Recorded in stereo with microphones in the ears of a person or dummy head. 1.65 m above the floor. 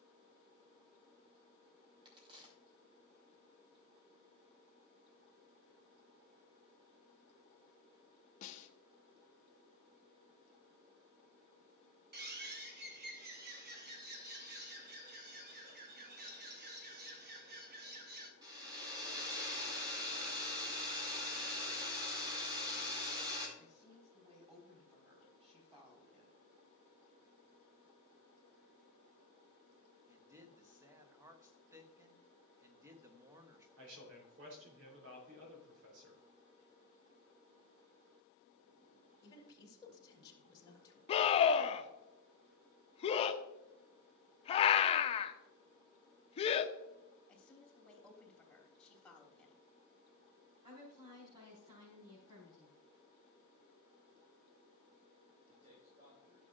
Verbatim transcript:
As soon as the way opened for her, she followed him. And did the sad hearts thicken? And did the mourners... I shall then question him about the other professor. Even Peaceful's tension was not too... As soon as the way opened for her, she followed him. I replied by a sign in the affirmative. It takes doctors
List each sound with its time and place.
2.0 s a crack: 30° right (ahead or behind), 2.5 m
8.4 s a snare drum: 40° left (ahead or behind), 1.2 m
12.1 s a bird: 45° right (ahead or behind), 0.9 m
18.4 s a hair dryer: 20° right (ahead or behind), 2.5 m
23.6 s a woman speaking: 25° right (ahead or behind), 5 m
30.1 s a man speaking: 15° right (ahead or behind), 1.1 m
33.8 s a man speaking: 80° right, 4 m
39.2 s a woman speaking: 25° left (ahead or behind), 3 m
41.1 s a scream: 35° left (ahead or behind), 0.8 m
47.3 s a woman speaking: 5° left (ahead or behind), 3.5 m
50.6 s a woman speaking: 25° right (ahead or behind), 5 m
55.5 s a man speaking: 35° right (ahead or behind), 3.5 m